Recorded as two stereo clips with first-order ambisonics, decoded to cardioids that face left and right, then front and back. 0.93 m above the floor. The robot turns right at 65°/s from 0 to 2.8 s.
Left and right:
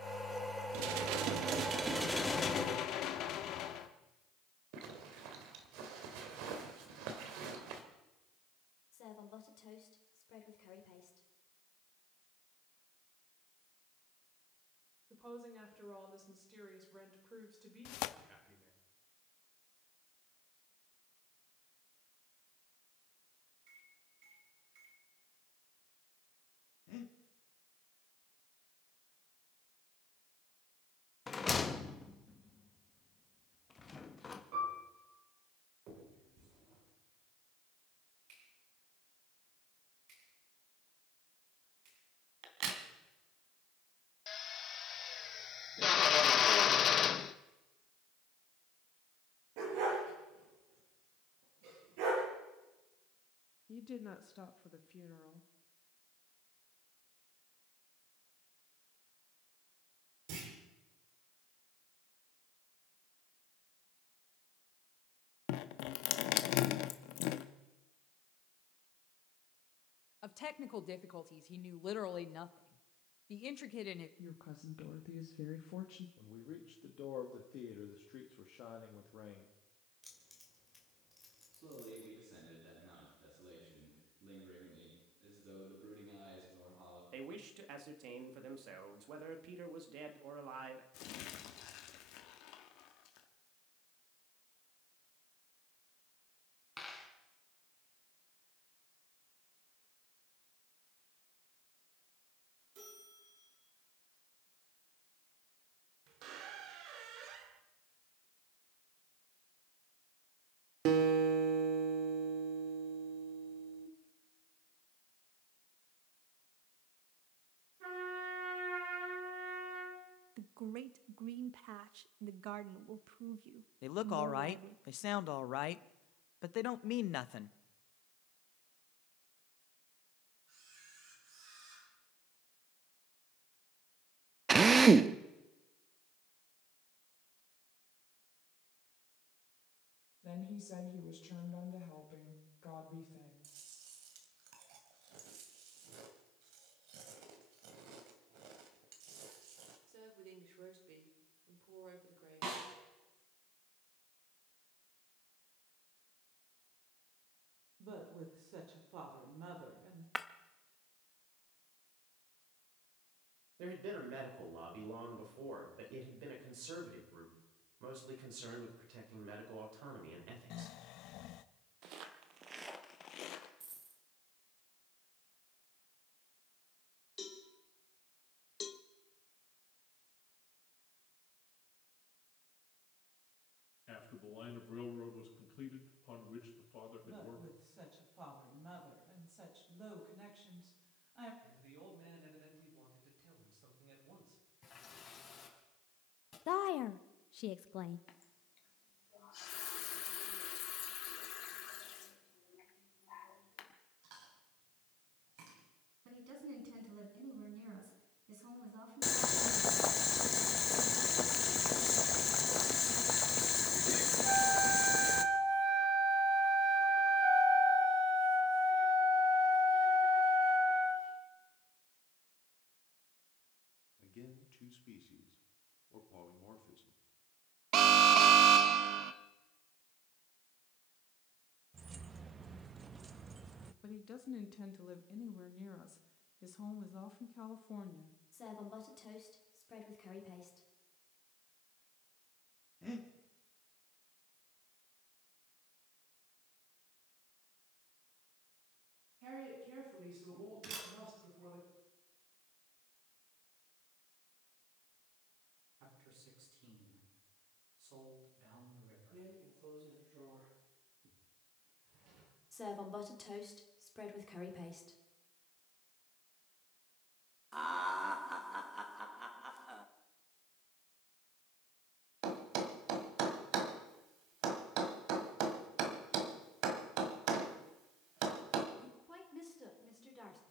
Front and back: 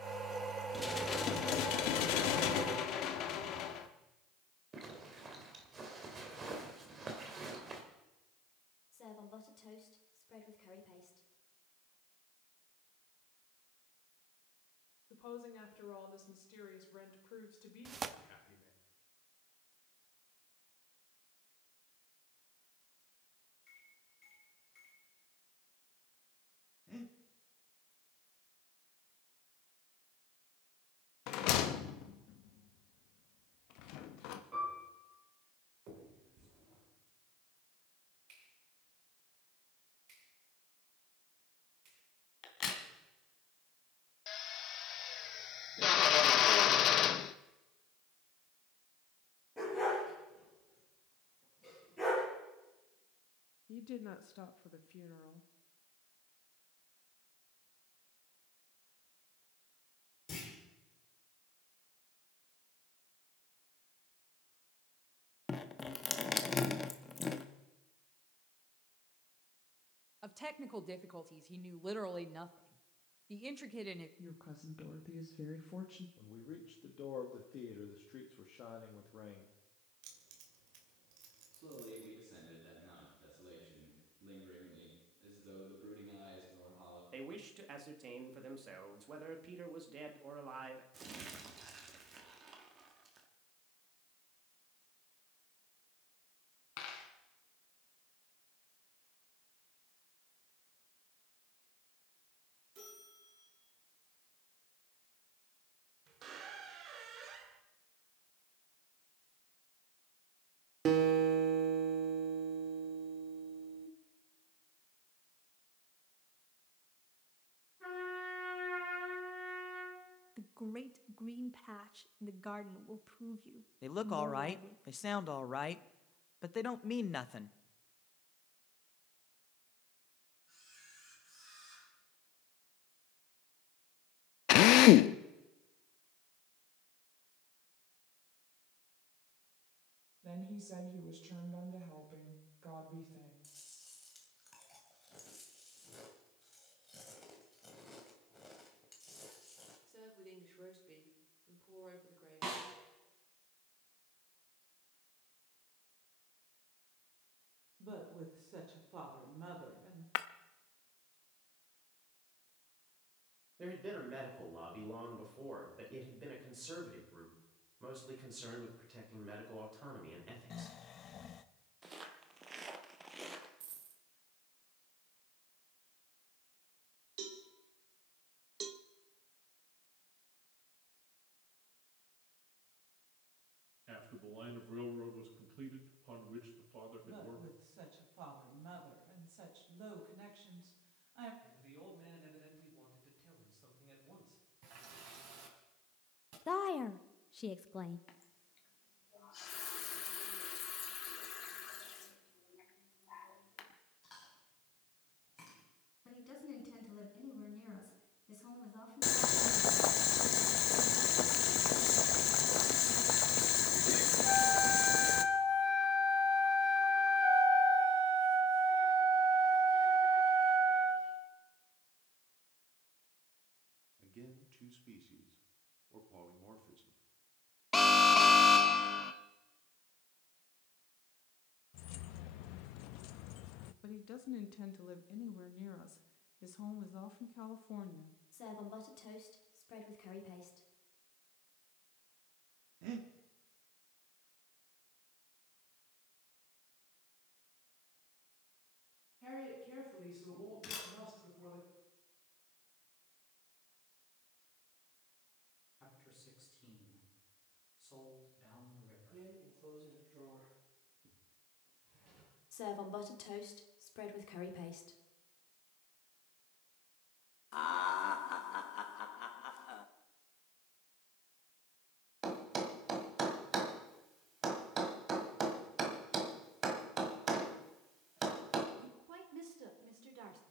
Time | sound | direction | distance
0.7 | dishes clattering | 90° right | 1.3 m
4.7 | a zipper | 110° right | 2 m
8.9 | a woman speaking | 60° left | 3 m
15.1 | a woman speaking | 10° right | 3.5 m
17.9 | tearing paper | 110° left | 0.7 m
23.7 | a microwave | 70° right | 4.5 m
26.9 | breathing | 85° left | 1.5 m
31.3 | a rattle | 15° left | 1.2 m
34.5 | a piano | 110° right | 7 m
35.9 | a finger snap | 130° right | 9 m
42.4 | a crack | 55° right | 2.5 m
44.3 | a drill | 40° left | 0.7 m
49.6 | a dog barking | 90° right | 7 m
53.7 | a woman speaking | 25° left | 0.9 m
60.3 | a clunk | 65° right | 7 m
65.5 | dripping | 75° left | 0.8 m
70.2 | a woman speaking | 100° left | 0.8 m
74.2 | a woman speaking | 70° left | 1.3 m
76.2 | a man speaking | 50° left | 1.4 m
80.0 | keys jangling | straight behind | 2.5 m
81.5 | a man speaking | 140° right | 7.5 m
87.1 | a man speaking | 125° right | 1.9 m
90.9 | crumpling | 115° left | 1.6 m
96.8 | a dropped coin | straight ahead | 3 m
102.8 | a bell | 130° right | 9.5 m
106.1 | a squeak | 125° right | 1.2 m
110.8 | a guitar | 125° right | 1.6 m
117.8 | a trumpet | 90° right | 7.5 m
120.4 | a woman speaking | 90° right | 0.6 m
123.8 | a man speaking | 65° left | 0.5 m
130.5 | a camera shutter | 100° right | 7.5 m
134.5 | a drill | 20° right | 0.5 m
140.2 | a woman speaking | 130° left | 3.5 m
143.4 | chewing | 85° right | 2.5 m
149.9 | a woman speaking | 105° right | 3 m
152.4 | a snare drum | 120° right | 6.5 m
157.8 | a woman speaking | 125° right | 2.5 m
160.2 | breaking glass | straight ahead | 0.6 m
163.6 | a man speaking | 110° right | 4.5 m
170.5 | snoring | 60° left | 0.7 m
171.8 | footsteps | 110° right | 1.6 m
173.6 | a dropped coin | 155° right | 2 m
177.2 | a cowbell | 170° left | 2.5 m
178.6 | a cowbell | 140° left | 0.9 m
183.9 | a man speaking | 140° left | 5.5 m
187.0 | a woman speaking | 160° right | 5 m
191.4 | a man speaking | 110° right | 6 m
194.6 | a running tap | 155° left | 4.5 m
196.5 | a woman speaking | 65° left | 0.7 m
198.1 | a running tap | 50° left | 1.3 m
204.0 | chewing | 75° right | 6 m
206.1 | a woman speaking | 65° right | 7.5 m
209.0 | boiling | 25° left | 0.8 m
214.2 | a flute | 50° right | 3 m
217.2 | a flute | 130° right | 7.5 m
224.0 | a man speaking | 125° left | 2 m
227.7 | an alarm | 80° right | 1.0 m
231.7 | keys jangling | 20° right | 0.6 m
233.8 | a woman speaking | 30° left | 1.2 m
238.3 | a woman speaking | 25° left | 3 m
242.8 | breathing | 175° left | 2 m
249.2 | a woman speaking | 105° right | 10 m
250.6 | a camera shutter | 45° right | 3 m
255.8 | a man speaking | 75° right | 9.5 m
259.1 | a drawer | 125° right | 9 m
262.5 | a woman speaking | 10° left | 2.5 m
267.5 | laughter | 10° right | 1.4 m
272.2 | a thud | 115° right | 1.9 m
278.8 | a woman speaking | straight behind | 3.5 m